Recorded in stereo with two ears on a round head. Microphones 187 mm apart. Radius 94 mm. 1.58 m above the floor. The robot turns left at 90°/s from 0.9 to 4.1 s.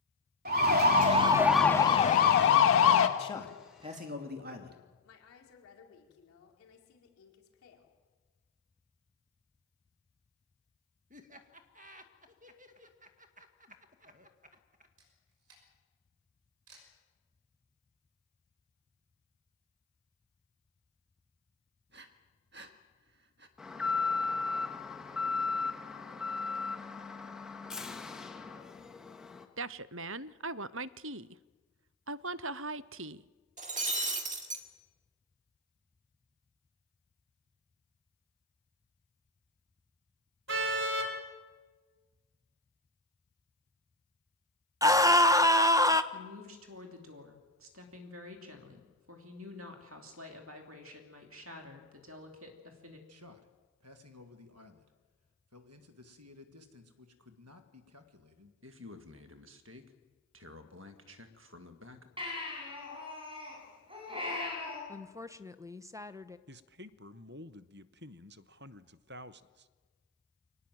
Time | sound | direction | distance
0.5 | a siren | 50° right (ahead or behind) | 3.5 m
3.2 | a man speaking | 35° left | 2.5 m
5.0 | a woman speaking | 80° left | 4.5 m
11.1 | laughter | 40° right (ahead or behind) | 2.0 m
15.0 | a camera shutter | 85° right | 6 m
21.9 | breathing | 55° right (ahead or behind) | 1.5 m
23.6 | an alarm | 5° right (ahead or behind) | 1.6 m
29.6 | a woman speaking | 70° right (ahead or behind) | 0.6 m
33.6 | breaking glass | 40° right (ahead or behind) | 1.9 m
40.5 | a car horn | 65° right (ahead or behind) | 3.5 m
44.8 | a scream | 15° right (ahead or behind) | 0.9 m
46.1 | a woman speaking | 80° right | 3 m
53.1 | a man speaking | 85° right | 2 m
58.6 | a man speaking | 65° right (ahead or behind) | 1.9 m
62.2 | a baby crying | 25° right (ahead or behind) | 7.5 m
64.9 | a woman speaking | 15° right (ahead or behind) | 0.8 m
66.5 | a man speaking | 55° right (ahead or behind) | 0.8 m